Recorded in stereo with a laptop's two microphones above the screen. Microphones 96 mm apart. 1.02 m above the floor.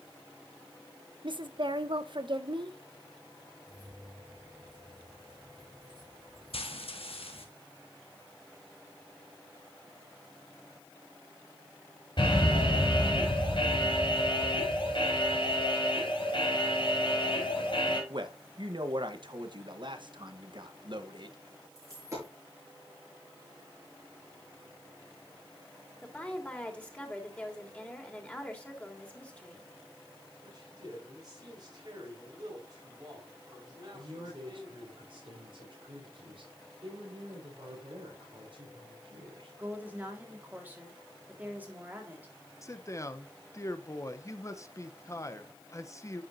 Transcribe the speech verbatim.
Missus Barry won't forgive me? Well, you know what I told you the last time you got loaded. But by and by I discovered that there was an inner and an outer circle in this mystery. Which did, and it seems Terry a little too long. Your age group could stand such good juice. They were human to barbaric all two hundred years. Gold is not any coarser, but there is more of it. Sit down, dear boy. You must be tired. I see you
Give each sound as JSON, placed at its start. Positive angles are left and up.
{"t": 1.2, "sound": "a woman speaking", "side_deg": -55, "distance_m": 0.9}
{"t": 3.6, "sound": "keys jangling", "side_deg": -40, "distance_m": 5.5}
{"t": 6.5, "sound": "frying", "side_deg": 80, "distance_m": 1.5}
{"t": 12.2, "sound": "an alarm", "side_deg": 55, "distance_m": 4.0}
{"t": 18.1, "sound": "a man speaking", "side_deg": -55, "distance_m": 1.2}
{"t": 21.8, "sound": "a dropped coin", "side_deg": -30, "distance_m": 6.0}
{"t": 26.0, "sound": "a woman speaking", "side_deg": 15, "distance_m": 3.0}
{"t": 30.4, "sound": "a man speaking", "side_deg": -45, "distance_m": 5.5}
{"t": 33.9, "sound": "a man speaking", "side_deg": -55, "distance_m": 4.5}
{"t": 39.6, "sound": "a woman speaking", "side_deg": -20, "distance_m": 2.0}
{"t": 42.6, "sound": "a man speaking", "side_deg": 30, "distance_m": 0.8}